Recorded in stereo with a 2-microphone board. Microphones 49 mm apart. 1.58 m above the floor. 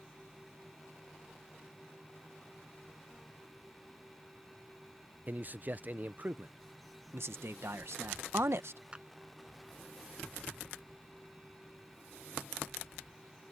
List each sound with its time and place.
5.3 s a man speaking: 40° right (ahead or behind)
7.1 s a man speaking: 60° right (ahead or behind)
8.9 s a clap: 20° right (ahead or behind)